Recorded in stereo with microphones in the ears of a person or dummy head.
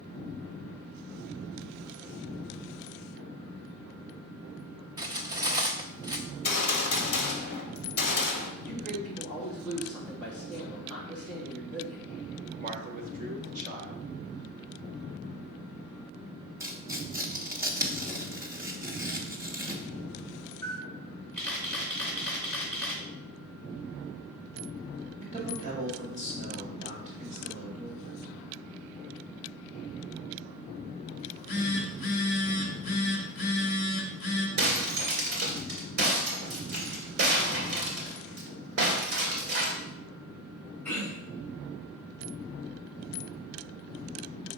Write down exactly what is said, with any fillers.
Great people always lose something by scandal, not by standing in good behavior. Martha withdrew with the child. Pick up a pebble from the snow and knocked against the low door.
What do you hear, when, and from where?
5.0 s cutlery clinking: 20° right (ahead or behind), 0.6 m
6.3 s a gunshot: 50° left (ahead or behind), 1.1 m
8.6 s a man speaking: 10° left (ahead or behind), 2 m
12.6 s a man speaking: 35° right (ahead or behind), 1.3 m
16.6 s tearing paper: 10° right (ahead or behind), 0.7 m
20.6 s a camera shutter: 10° left (ahead or behind), 2.0 m
25.2 s a man speaking: 35° right (ahead or behind), 2 m
31.2 s a phone buzzing: 55° left (ahead or behind), 1.3 m
34.6 s breaking glass: 60° right (ahead or behind), 1.9 m
40.9 s throat clearing: 10° left (ahead or behind), 2 m